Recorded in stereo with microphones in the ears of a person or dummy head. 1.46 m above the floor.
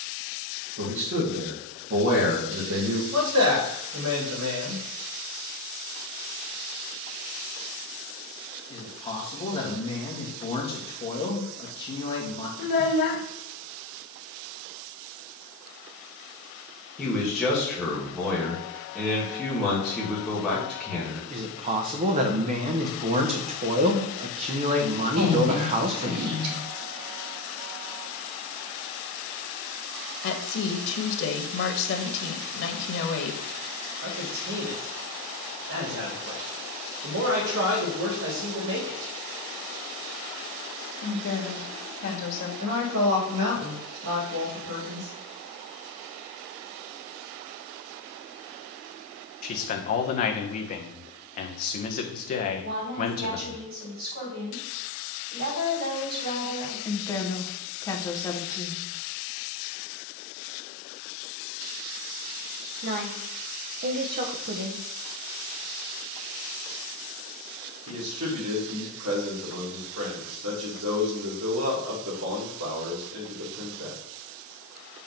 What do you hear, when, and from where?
0.8 s a man speaking: 65° right (ahead or behind), 2.0 m
3.1 s a man speaking: 75° right (ahead or behind), 3.5 m
8.7 s a man speaking: 25° left (ahead or behind), 2 m
12.6 s a child speaking: 55° left (ahead or behind), 1.1 m
17.0 s a man speaking: centre (ahead or behind), 1.6 m
21.3 s a man speaking: 40° right (ahead or behind), 1.0 m
25.2 s a woman speaking: 85° right, 2.5 m
30.2 s a woman speaking: 60° left (ahead or behind), 1.2 m
34.0 s a man speaking: 70° right (ahead or behind), 2.5 m
41.0 s a woman speaking: 65° left (ahead or behind), 2 m
42.6 s a woman speaking: 75° right (ahead or behind), 3.5 m
49.4 s a man speaking: 40° left (ahead or behind), 1.1 m
52.6 s a woman speaking: 65° right (ahead or behind), 3.5 m
56.9 s a woman speaking: 15° left (ahead or behind), 1.1 m
62.8 s a woman speaking: 50° right (ahead or behind), 0.9 m
67.9 s a man speaking: 80° right, 2.5 m